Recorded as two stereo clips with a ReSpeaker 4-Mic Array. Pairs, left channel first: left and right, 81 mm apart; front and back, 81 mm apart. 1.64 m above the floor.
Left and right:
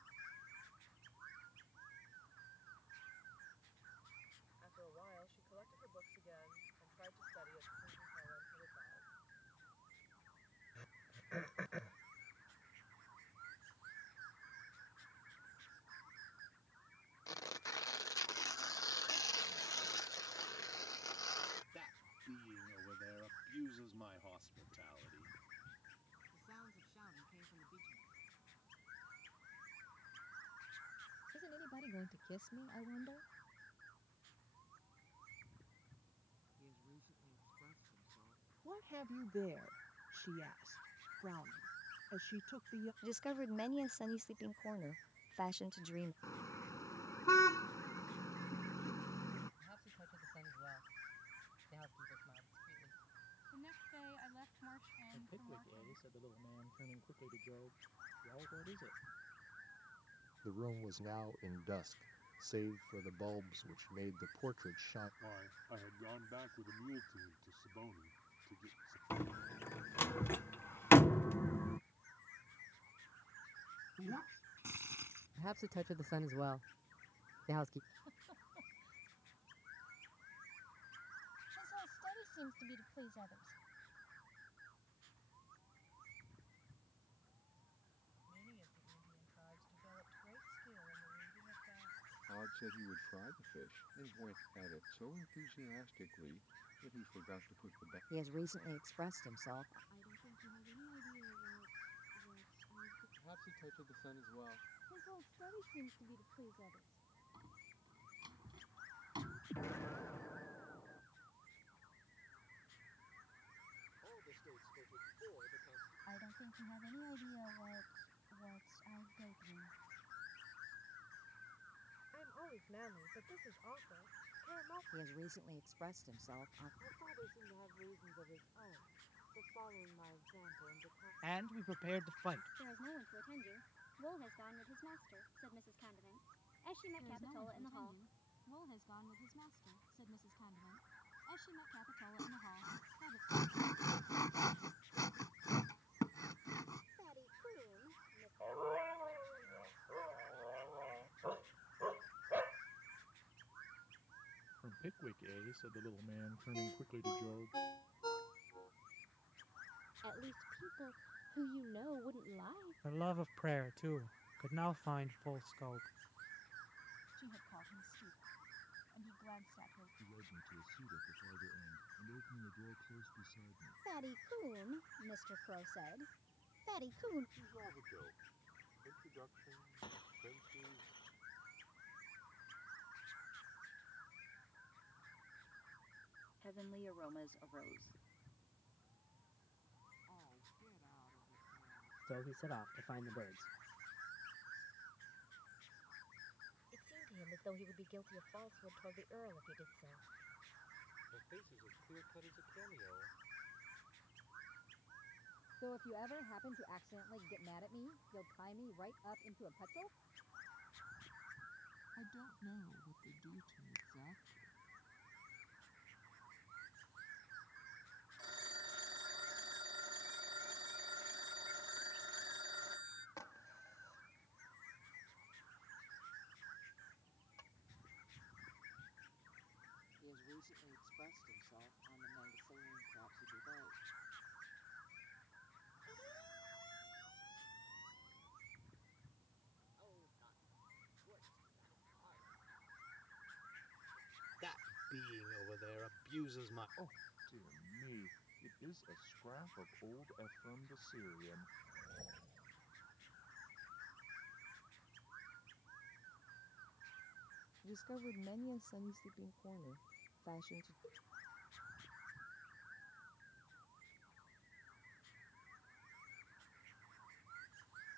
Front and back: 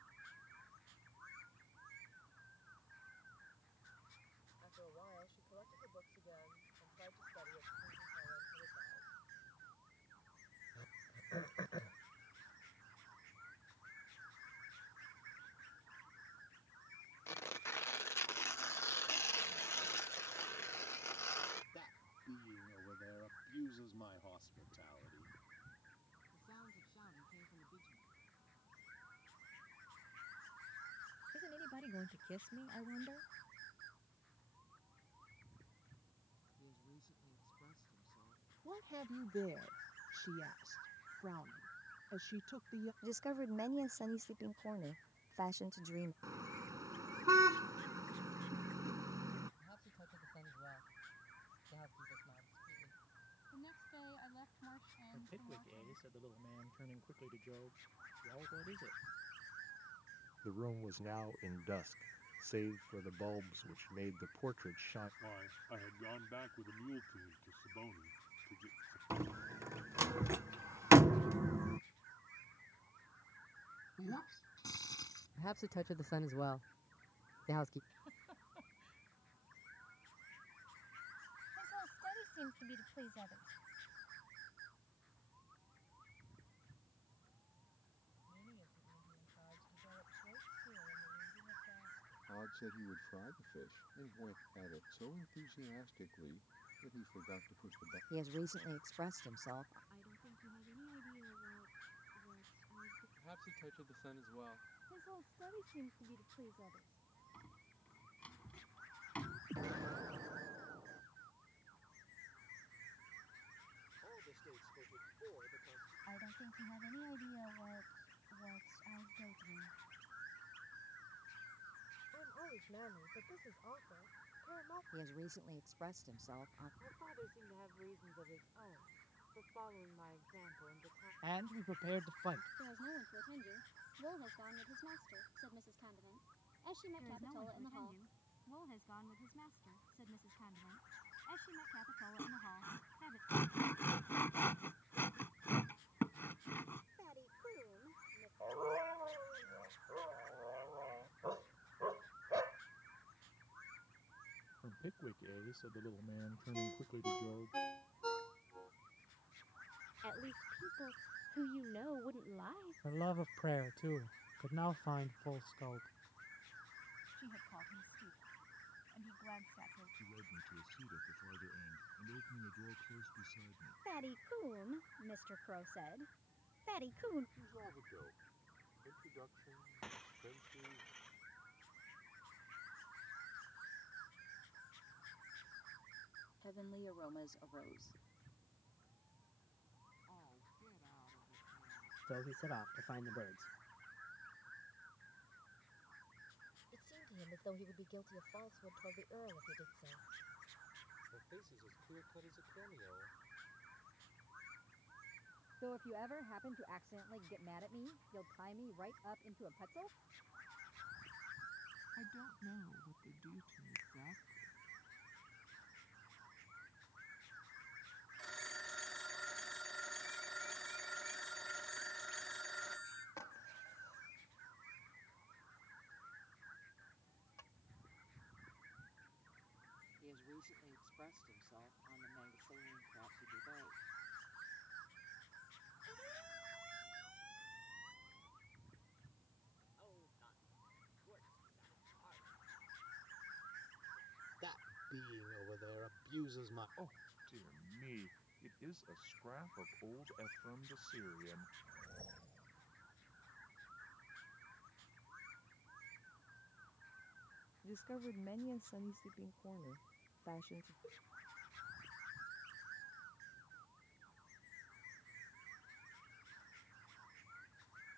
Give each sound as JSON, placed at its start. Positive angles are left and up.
{"t": 4.6, "sound": "a woman speaking", "azimuth_deg": 15}
{"t": 10.8, "sound": "throat clearing", "azimuth_deg": 10}
{"t": 17.3, "sound": "tearing paper", "azimuth_deg": 55}
{"t": 21.7, "sound": "a man speaking", "azimuth_deg": -5}
{"t": 26.3, "sound": "a man speaking", "azimuth_deg": -5}
{"t": 31.3, "sound": "a woman speaking", "azimuth_deg": 110}
{"t": 36.6, "sound": "a woman speaking", "azimuth_deg": -20}
{"t": 38.6, "sound": "a woman speaking", "azimuth_deg": -140}
{"t": 43.0, "sound": "a woman speaking", "azimuth_deg": -165}
{"t": 46.2, "sound": "a car horn", "azimuth_deg": 135}
{"t": 49.6, "sound": "a man speaking", "azimuth_deg": -10}
{"t": 53.5, "sound": "a woman speaking", "azimuth_deg": -20}
{"t": 55.1, "sound": "a man speaking", "azimuth_deg": 100}
{"t": 60.4, "sound": "a man speaking", "azimuth_deg": -120}
{"t": 65.2, "sound": "a man speaking", "azimuth_deg": -60}
{"t": 69.1, "sound": "a door slam", "azimuth_deg": 140}
{"t": 74.0, "sound": "breaking glass", "azimuth_deg": -35}
{"t": 75.4, "sound": "a man speaking", "azimuth_deg": -45}
{"t": 77.9, "sound": "a giggle", "azimuth_deg": -100}
{"t": 81.6, "sound": "a woman speaking", "azimuth_deg": 65}
{"t": 88.3, "sound": "a woman speaking", "azimuth_deg": 0}
{"t": 92.3, "sound": "a man speaking", "azimuth_deg": 20}
{"t": 98.1, "sound": "a woman speaking", "azimuth_deg": -135}
{"t": 99.9, "sound": "a woman speaking", "azimuth_deg": 110}
{"t": 103.2, "sound": "a man speaking", "azimuth_deg": 90}
{"t": 104.9, "sound": "a woman speaking", "azimuth_deg": 120}
{"t": 107.3, "sound": "a door slam", "azimuth_deg": -75}
{"t": 109.5, "sound": "an explosion", "azimuth_deg": 145}
{"t": 114.0, "sound": "a man speaking", "azimuth_deg": 95}
{"t": 116.1, "sound": "a woman speaking", "azimuth_deg": 50}
{"t": 122.1, "sound": "a woman speaking", "azimuth_deg": 15}
{"t": 124.9, "sound": "a woman speaking", "azimuth_deg": -135}
{"t": 126.8, "sound": "a woman speaking", "azimuth_deg": 110}
{"t": 131.2, "sound": "a man speaking", "azimuth_deg": -170}
{"t": 132.6, "sound": "a woman speaking", "azimuth_deg": 160}
{"t": 137.0, "sound": "a woman speaking", "azimuth_deg": 65}
{"t": 142.2, "sound": "sawing", "azimuth_deg": 60}
{"t": 147.0, "sound": "a woman speaking", "azimuth_deg": -130}
{"t": 148.4, "sound": "a dog barking", "azimuth_deg": -150}
{"t": 154.6, "sound": "a man speaking", "azimuth_deg": -10}
{"t": 156.5, "sound": "a ringtone", "azimuth_deg": 75}
{"t": 160.0, "sound": "a woman speaking", "azimuth_deg": -110}
{"t": 162.8, "sound": "a man speaking", "azimuth_deg": -5}
{"t": 167.2, "sound": "a woman speaking", "azimuth_deg": 70}
{"t": 170.0, "sound": "a man speaking", "azimuth_deg": 85}
{"t": 173.8, "sound": "a woman speaking", "azimuth_deg": -115}
{"t": 177.4, "sound": "a man speaking", "azimuth_deg": -145}
{"t": 179.8, "sound": "breaking glass", "azimuth_deg": 85}
{"t": 186.4, "sound": "a woman speaking", "azimuth_deg": 20}
{"t": 190.1, "sound": "a woman speaking", "azimuth_deg": 45}
{"t": 192.1, "sound": "a man speaking", "azimuth_deg": 55}
{"t": 196.7, "sound": "a woman speaking", "azimuth_deg": -15}
{"t": 201.1, "sound": "a man speaking", "azimuth_deg": 160}
{"t": 205.6, "sound": "a woman speaking", "azimuth_deg": 125}
{"t": 212.0, "sound": "a woman speaking", "azimuth_deg": 115}
{"t": 213.8, "sound": "a finger snap", "azimuth_deg": 55}
{"t": 218.2, "sound": "a phone ringing", "azimuth_deg": -85}
{"t": 223.2, "sound": "a crack", "azimuth_deg": 50}
{"t": 230.0, "sound": "a woman speaking", "azimuth_deg": 105}
{"t": 235.9, "sound": "a squeak", "azimuth_deg": 105}
{"t": 239.8, "sound": "a man speaking", "azimuth_deg": -70}
{"t": 244.4, "sound": "a man speaking", "azimuth_deg": -175}
{"t": 246.8, "sound": "a man speaking", "azimuth_deg": 100}
{"t": 251.6, "sound": "a whoosh", "azimuth_deg": -75}
{"t": 257.6, "sound": "a woman speaking", "azimuth_deg": 60}
{"t": 260.8, "sound": "a cowbell", "azimuth_deg": 60}